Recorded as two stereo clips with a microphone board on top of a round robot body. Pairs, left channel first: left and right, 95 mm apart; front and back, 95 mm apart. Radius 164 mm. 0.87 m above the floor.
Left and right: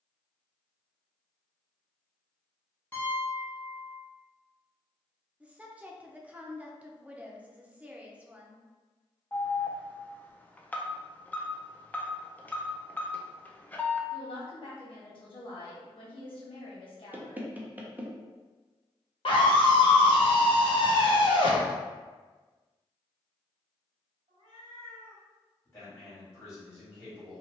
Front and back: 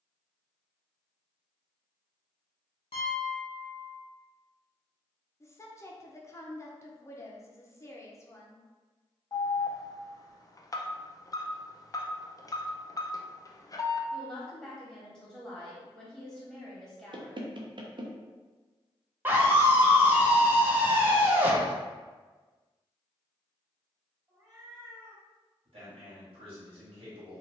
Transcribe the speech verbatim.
The subject of the conduct of widows is a serious one. He will not come back again until July, when he is to marry Miss Galloway. That man in prison is incapable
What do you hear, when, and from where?
2.9 s a piano: 20° left, 0.7 m
5.4 s a woman speaking: 25° right, 0.8 m
9.3 s an alarm: 25° left, 0.6 m
14.1 s a woman speaking: 80° left, 1.8 m
17.1 s knocking: 160° right, 0.6 m
19.2 s a scream: 110° left, 1.2 m
24.3 s a cat meowing: 125° right, 1.4 m
25.6 s a man speaking: 165° left, 1.5 m